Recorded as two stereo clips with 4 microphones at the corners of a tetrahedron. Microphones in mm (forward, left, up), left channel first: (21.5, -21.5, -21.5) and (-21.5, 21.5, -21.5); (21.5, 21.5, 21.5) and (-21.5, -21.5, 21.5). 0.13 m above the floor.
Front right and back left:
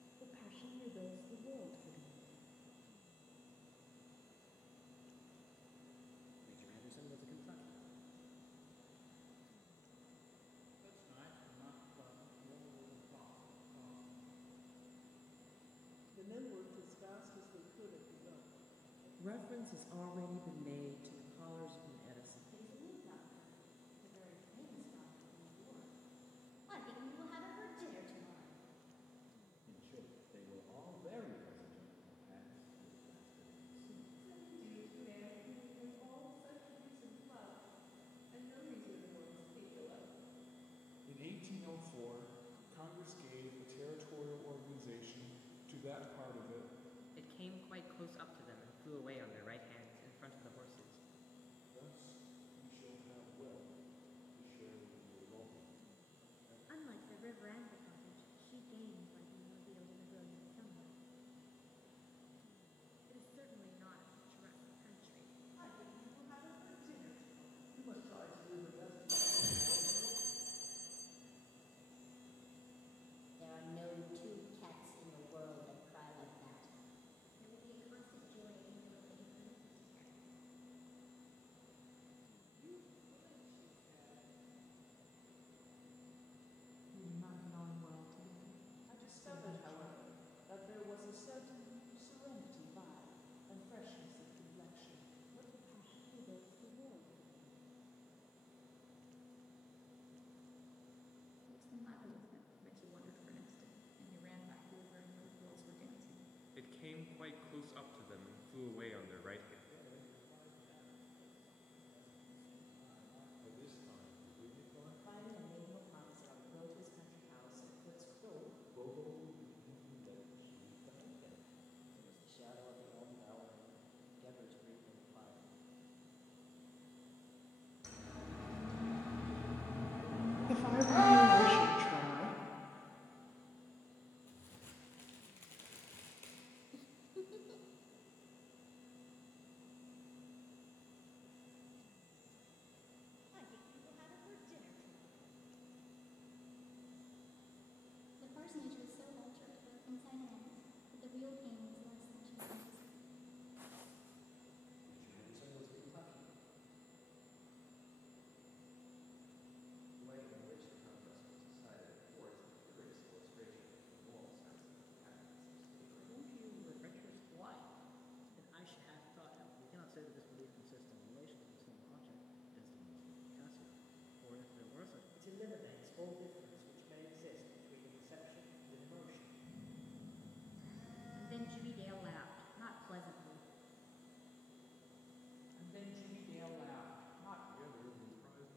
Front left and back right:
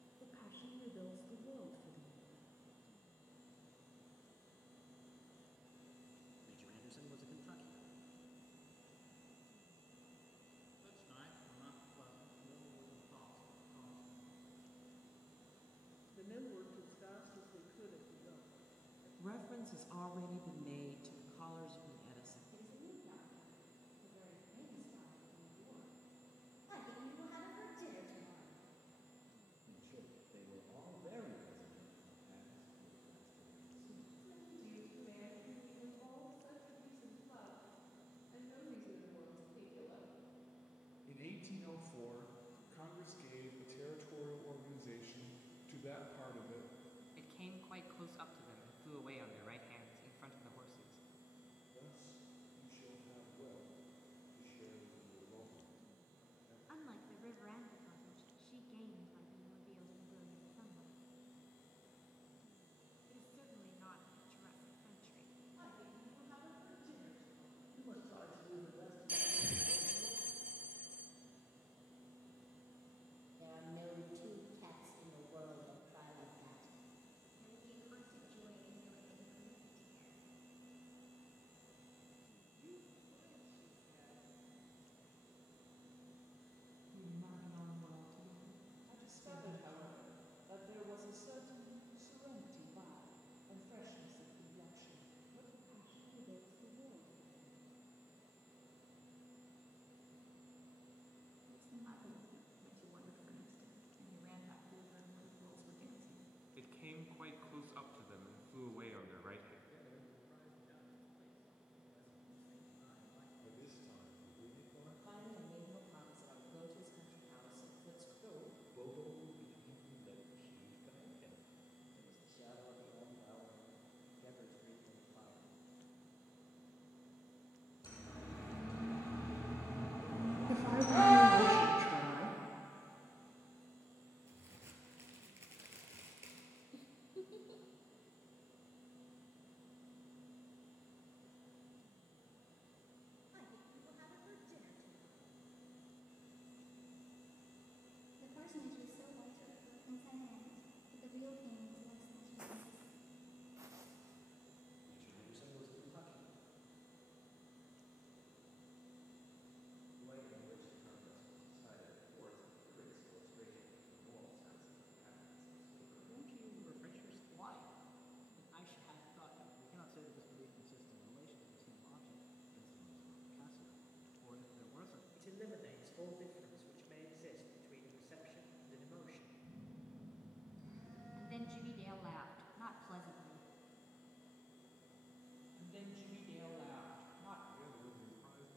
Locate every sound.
0.2 s a woman speaking: 25° left, 1.9 m
6.5 s a man speaking: 45° right, 1.5 m
10.8 s a man speaking: 125° left, 2.0 m
16.1 s a woman speaking: 105° left, 2 m
19.2 s a woman speaking: 105° left, 1.2 m
22.5 s a woman speaking: 95° right, 4.5 m
26.7 s a woman speaking: 35° left, 3.5 m
29.7 s a man speaking: 160° right, 2 m
34.2 s a woman speaking: 30° left, 6.5 m
41.1 s a man speaking: 90° left, 2.5 m
47.2 s a man speaking: 70° right, 1.0 m
51.7 s a man speaking: 10° left, 3.5 m
56.7 s a woman speaking: 25° right, 1.2 m
63.1 s a woman speaking: 95° left, 1.5 m
65.6 s a woman speaking: 65° right, 5 m
67.7 s a man speaking: 10° left, 4.5 m
69.1 s a bell: 160° left, 0.6 m
73.4 s a woman speaking: 110° right, 3.5 m
77.4 s a woman speaking: 20° right, 1.8 m
82.5 s a woman speaking: straight behind, 2.5 m
86.9 s a woman speaking: 130° right, 3.5 m
88.9 s a woman speaking: 110° right, 3.5 m
95.5 s a woman speaking: 100° right, 2.0 m
101.5 s a woman speaking: 145° right, 1.7 m
106.6 s a man speaking: 145° right, 1.1 m
109.7 s a man speaking: 15° right, 2.5 m
113.4 s a man speaking: 60° left, 3 m
115.0 s a woman speaking: 45° right, 4.5 m
118.2 s a man speaking: 145° left, 3 m
122.0 s a man speaking: 35° left, 2.5 m
127.8 s a siren: 45° left, 3.5 m; by 131.5 s 10° right, 3.5 m
130.5 s a woman speaking: 130° right, 2.5 m
134.3 s a crack: 95° right, 1.9 m
136.7 s a giggle: 45° left, 1.6 m
143.3 s a woman speaking: 145° right, 2 m
148.2 s a woman speaking: 35° left, 3.5 m
152.4 s footsteps: 150° left, 0.6 m; by 154.8 s 160° right, 2.5 m
154.9 s a man speaking: 40° right, 5.5 m
160.0 s a man speaking: 50° left, 5 m
166.0 s a man speaking: 145° left, 1.9 m
167.3 s a man speaking: 75° left, 1.5 m
169.6 s a man speaking: 10° left, 1.1 m
175.2 s a man speaking: 135° left, 3 m
179.4 s a phone buzzing: 135° right, 3 m
181.2 s a woman speaking: 15° right, 1.2 m
185.6 s a woman speaking: 55° right, 4 m
187.5 s a man speaking: 40° right, 1.8 m